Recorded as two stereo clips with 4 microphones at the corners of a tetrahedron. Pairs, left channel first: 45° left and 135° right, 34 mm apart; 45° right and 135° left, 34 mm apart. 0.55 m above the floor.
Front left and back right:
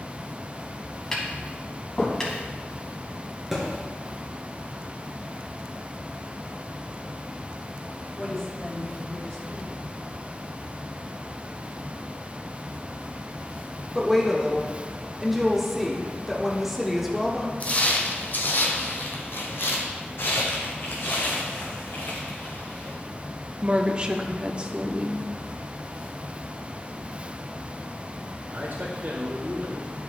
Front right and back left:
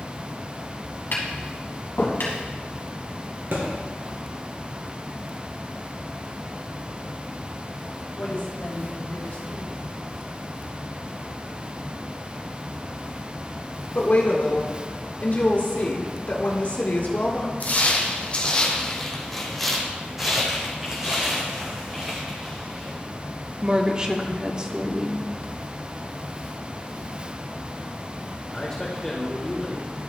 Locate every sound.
1.1 s tapping: 30° right, 2 m
3.5 s a thud: 135° left, 2.5 m
8.2 s a woman speaking: 30° right, 3 m
13.9 s a woman speaking: 50° right, 1.4 m
17.6 s footsteps: 5° right, 1.4 m; by 22.9 s 75° left, 3 m
23.6 s a woman speaking: straight behind, 0.8 m
28.5 s a man speaking: 120° right, 1.5 m